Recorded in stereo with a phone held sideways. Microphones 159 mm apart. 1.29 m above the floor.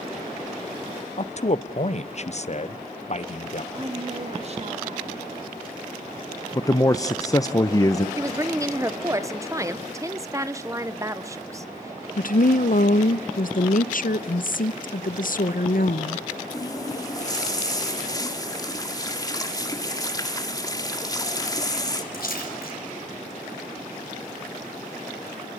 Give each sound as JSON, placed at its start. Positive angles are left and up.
{"t": 1.2, "sound": "a man speaking", "side_deg": 50, "distance_m": 0.7}
{"t": 3.7, "sound": "a woman speaking", "side_deg": -45, "distance_m": 2.0}
{"t": 6.5, "sound": "a man speaking", "side_deg": 25, "distance_m": 0.6}
{"t": 8.2, "sound": "a woman speaking", "side_deg": -20, "distance_m": 0.8}
{"t": 12.2, "sound": "a woman speaking", "side_deg": 65, "distance_m": 0.7}
{"t": 16.5, "sound": "a running tap", "side_deg": 25, "distance_m": 1.9}
{"t": 22.1, "sound": "a splash", "side_deg": 85, "distance_m": 6.0}